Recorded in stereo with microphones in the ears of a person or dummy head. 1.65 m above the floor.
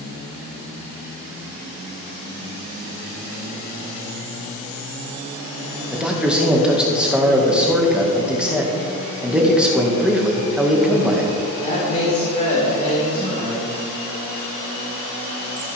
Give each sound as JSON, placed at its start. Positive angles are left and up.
{"t": 5.9, "sound": "a man speaking", "side_deg": -5, "distance_m": 1.7}
{"t": 11.6, "sound": "a woman speaking", "side_deg": 45, "distance_m": 4.0}